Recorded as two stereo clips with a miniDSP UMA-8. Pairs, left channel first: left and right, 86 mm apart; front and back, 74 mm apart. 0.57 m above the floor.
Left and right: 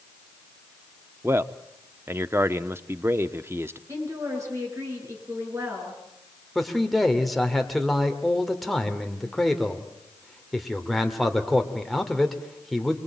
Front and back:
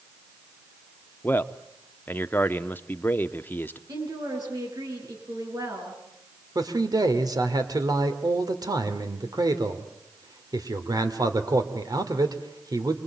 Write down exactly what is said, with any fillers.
Well, and your guardian must be brave if he is to... Indoors we agreed equally well. For three days I had to lie all the time in the cradle. If your grandfather caught me out of it, he would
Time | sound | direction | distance
1.2 | a man speaking | 50° right | 0.9 m
3.9 | a woman speaking | 145° right | 9 m
6.5 | a man speaking | straight behind | 2.5 m